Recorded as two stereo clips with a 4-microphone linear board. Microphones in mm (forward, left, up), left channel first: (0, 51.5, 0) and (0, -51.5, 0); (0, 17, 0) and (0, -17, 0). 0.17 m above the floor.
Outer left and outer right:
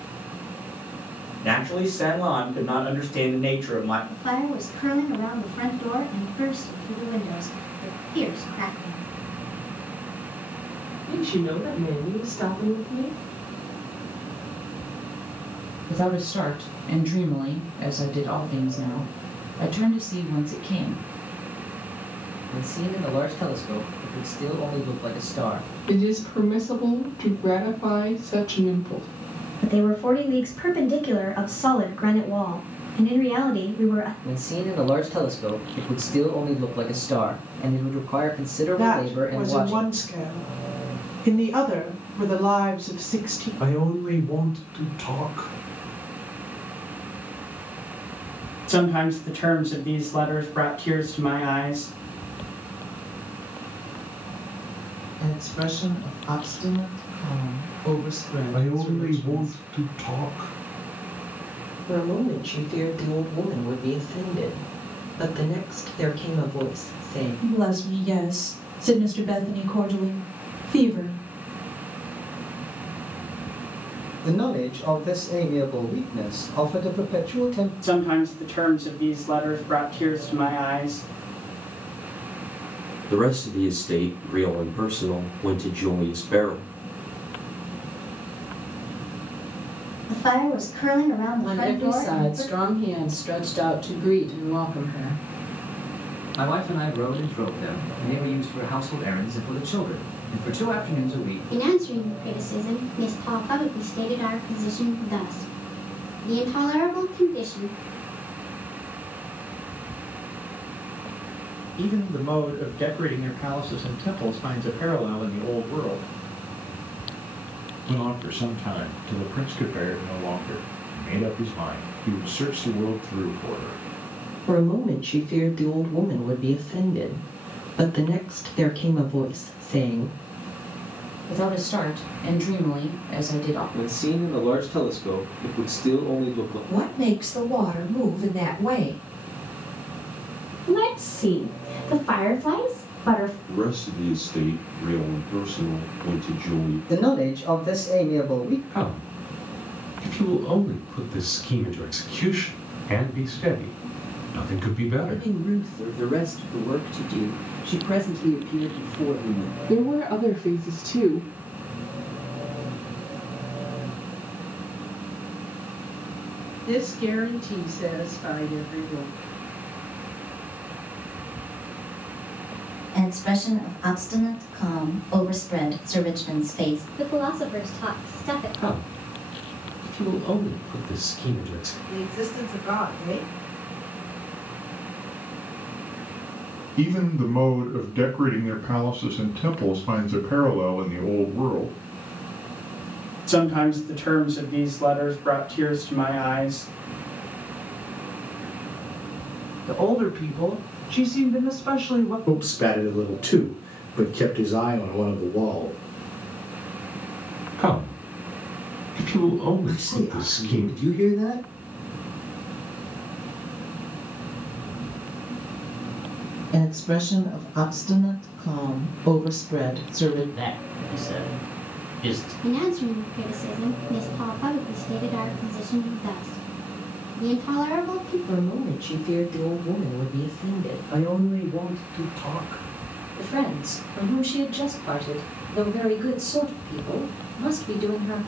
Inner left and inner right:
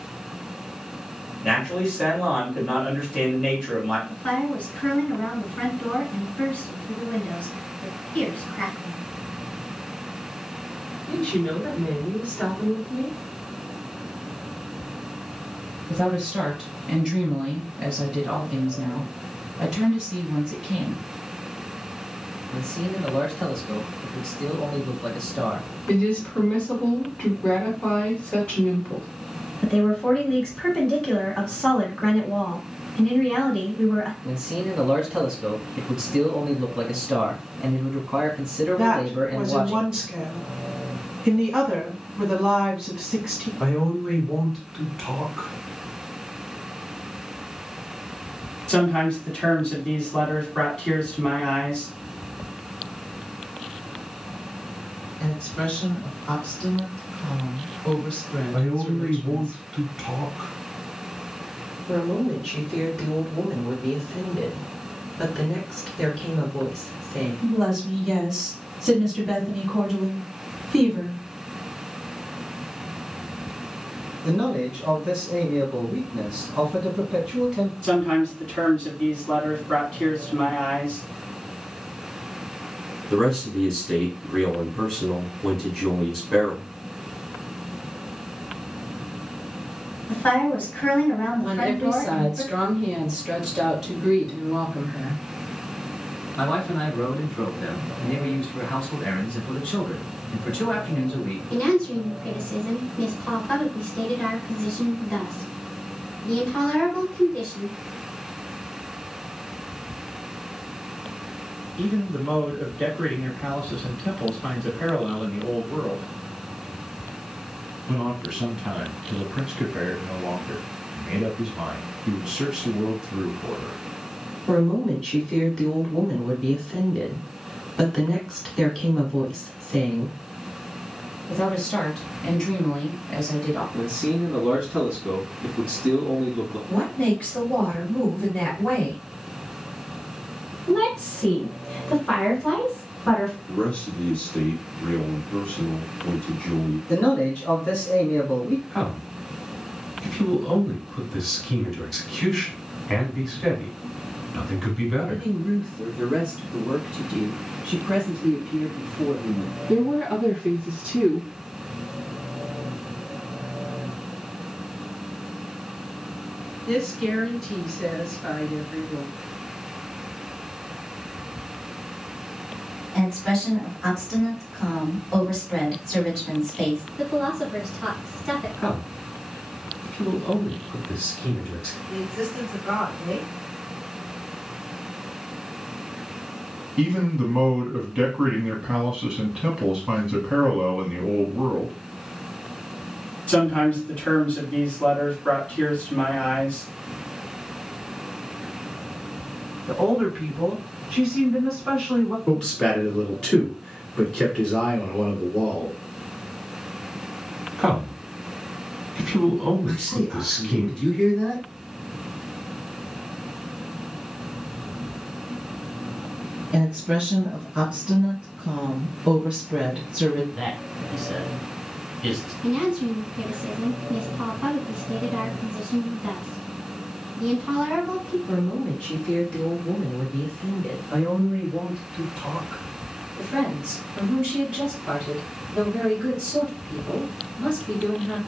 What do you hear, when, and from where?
1.4 s a man speaking: 10° right (ahead or behind), 1.9 m
4.1 s a woman speaking: 40° left (ahead or behind), 1.9 m
11.1 s a woman speaking: 30° left (ahead or behind), 1.7 m
15.9 s a woman speaking: 10° right (ahead or behind), 2 m
22.5 s a man speaking: 20° left (ahead or behind), 1.0 m
25.9 s a woman speaking: 35° left (ahead or behind), 1.7 m
29.6 s a woman speaking: 20° left (ahead or behind), 1.0 m
34.2 s a man speaking: 25° right (ahead or behind), 1.0 m
38.8 s a woman speaking: 20° right (ahead or behind), 1.1 m
43.6 s a man speaking: 5° left (ahead or behind), 1.1 m
48.7 s a man speaking: 25° left (ahead or behind), 1.4 m
55.2 s a woman speaking: 30° left (ahead or behind), 1.6 m
58.5 s a man speaking: centre (ahead or behind), 1.1 m
61.9 s a woman speaking: 10° left (ahead or behind), 2.5 m
67.4 s a woman speaking: 5° right (ahead or behind), 1.1 m
74.2 s a man speaking: 15° right (ahead or behind), 1.6 m
77.8 s a man speaking: 30° left (ahead or behind), 2.0 m
83.1 s a man speaking: 10° left (ahead or behind), 1.3 m
90.1 s a woman speaking: 45° left (ahead or behind), 1.8 m
91.4 s a woman speaking: 5° right (ahead or behind), 2 m
96.4 s a man speaking: 30° left (ahead or behind), 1.2 m
101.5 s a woman speaking: 25° left (ahead or behind), 1.2 m
111.8 s a man speaking: 20° left (ahead or behind), 1.1 m
117.9 s a man speaking: 15° right (ahead or behind), 1.0 m
124.5 s a woman speaking: 10° left (ahead or behind), 1.1 m
131.3 s a woman speaking: 15° left (ahead or behind), 1.1 m
133.7 s a man speaking: 20° right (ahead or behind), 2.0 m
136.7 s a woman speaking: 35° left (ahead or behind), 1.8 m
140.7 s a woman speaking: 15° left (ahead or behind), 1.7 m
143.5 s a man speaking: 10° left (ahead or behind), 1.5 m
146.9 s a man speaking: 35° left (ahead or behind), 1.7 m
148.7 s a man speaking: 5° left (ahead or behind), 1.0 m
155.1 s a woman speaking: 15° right (ahead or behind), 1.3 m
159.7 s a woman speaking: 15° right (ahead or behind), 1.7 m
166.7 s a woman speaking: 10° left (ahead or behind), 1.2 m
172.9 s a woman speaking: 5° left (ahead or behind), 1.6 m
177.0 s a woman speaking: 15° right (ahead or behind), 1.8 m
178.6 s a man speaking: 35° left (ahead or behind), 2.0 m
181.9 s a woman speaking: 15° left (ahead or behind), 1.6 m
186.8 s a man speaking: 25° right (ahead or behind), 1.1 m
193.3 s a man speaking: 30° left (ahead or behind), 1.9 m
199.7 s a woman speaking: 5° right (ahead or behind), 1.4 m
202.3 s a man speaking: 20° left (ahead or behind), 1.4 m
207.6 s a man speaking: 10° right (ahead or behind), 1.0 m
209.7 s a man speaking: 25° left (ahead or behind), 1.2 m
216.5 s a woman speaking: 30° right (ahead or behind), 1.3 m
220.3 s a man speaking: centre (ahead or behind), 1.1 m
222.4 s a woman speaking: 25° right (ahead or behind), 1.1 m
228.3 s a woman speaking: 30° left (ahead or behind), 1.8 m
230.9 s a man speaking: 20° right (ahead or behind), 1.5 m
233.2 s a woman speaking: 25° right (ahead or behind), 1.8 m